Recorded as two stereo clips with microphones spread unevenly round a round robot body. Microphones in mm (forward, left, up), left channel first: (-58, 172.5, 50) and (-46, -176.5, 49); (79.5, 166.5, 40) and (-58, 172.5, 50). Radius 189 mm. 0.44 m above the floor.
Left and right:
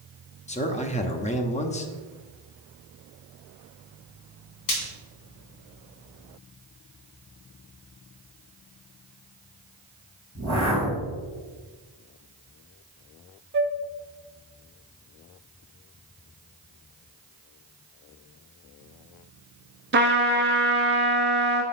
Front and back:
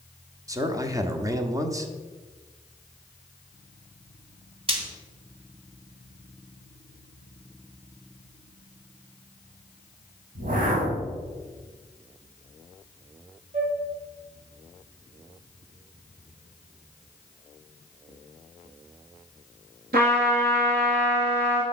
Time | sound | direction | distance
0.5 | a man speaking | 135° left | 0.8 m
4.7 | frying | 130° left | 2.5 m
10.3 | a whoosh | 165° left | 3 m
13.5 | a flute | 145° right | 1.0 m
19.9 | a trumpet | 150° right | 1.5 m